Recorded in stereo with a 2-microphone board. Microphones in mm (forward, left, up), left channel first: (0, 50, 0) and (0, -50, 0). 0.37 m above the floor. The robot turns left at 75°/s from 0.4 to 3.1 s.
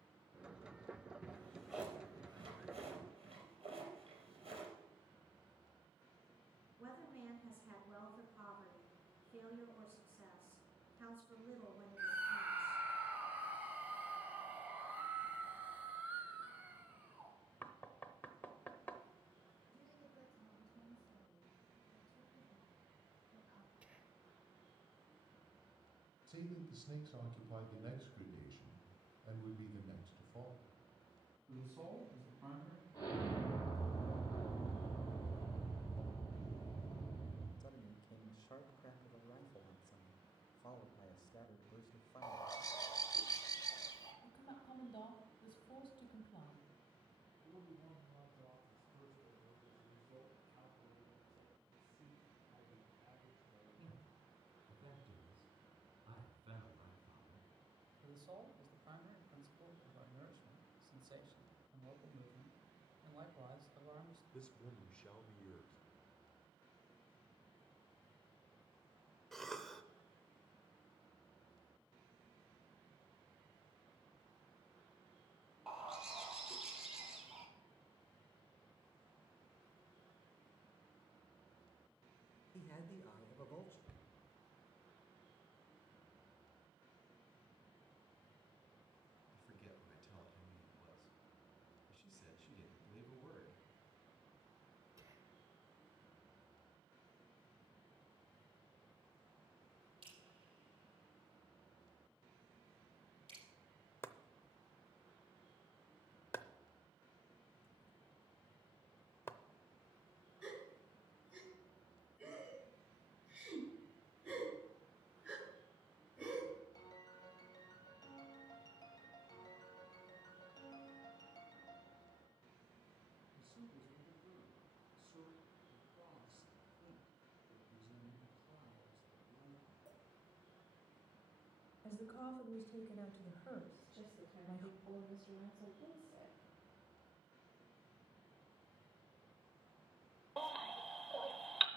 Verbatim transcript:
Whether man has had wealth or poverty, failure or success, counts for little when it is past. Say that the snakes occupied the next gradation and would be the next to fall. The soul is the primary. Suddenly came a sharp crack of a rifle on someone, followed by a scattered burst of fire. The commandant was forced to comply. For the soul is the primary principle of our nourishment, sensation, and local movement, and likewise of our understanding. This woman shall be yours. He had the eye of a vulture. Forget what I told him it was. She said she didn't believe a word. The soup was really good. Soup, the cross, the flint that was in the clouds that blew. As the coffin was taken out to the hearse, just the kind of people of Mister Ransom did say.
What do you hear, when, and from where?
1.3 s a drawer: 30° left (ahead or behind), 4.5 m; by 4.7 s 70° right (ahead or behind), 4.5 m
6.8 s a woman speaking: 15° right (ahead or behind), 5 m
12.0 s a scream: 15° right (ahead or behind), 2.5 m
17.6 s knocking: 20° left (ahead or behind), 0.9 m
19.7 s a woman speaking: 45° right (ahead or behind), 6.5 m
23.8 s whispering: 10° right (ahead or behind), 1.1 m
26.3 s a man speaking: 50° right (ahead or behind), 2.5 m
31.5 s a man speaking: 25° right (ahead or behind), 3.5 m
32.9 s an explosion: 35° left (ahead or behind), 5 m
37.6 s a man speaking: 45° left (ahead or behind), 1.4 m
42.2 s a bird: 35° left (ahead or behind), 1.8 m
44.2 s a woman speaking: 50° left (ahead or behind), 1.9 m
47.4 s a man speaking: 45° right (ahead or behind), 3 m
53.8 s a man speaking: 65° right (ahead or behind), 3 m
58.0 s a man speaking: 50° right (ahead or behind), 1.4 m
64.3 s a man speaking: 10° left (ahead or behind), 1.0 m
69.3 s a cough: 5° left (ahead or behind), 1.0 m
75.7 s a bird: 5° right (ahead or behind), 2.5 m
82.5 s a man speaking: 25° left (ahead or behind), 1.5 m
83.9 s a cupboard door: 15° right (ahead or behind), 1.0 m
89.3 s a man speaking: centre (ahead or behind), 3 m
95.0 s whispering: 35° right (ahead or behind), 1.4 m
100.0 s dripping: 60° right (ahead or behind), 7 m
104.0 s chopping: 25° left (ahead or behind), 0.6 m
110.4 s a gasp: 15° right (ahead or behind), 4.5 m
116.8 s a piano: 40° left (ahead or behind), 1.6 m
123.3 s a man speaking: 65° right (ahead or behind), 3 m
129.8 s a clink: 45° right (ahead or behind), 5 m
131.8 s a woman speaking: 25° left (ahead or behind), 1.9 m
133.7 s a woman speaking: 55° right (ahead or behind), 2 m
140.4 s a baby crying: centre (ahead or behind), 1.0 m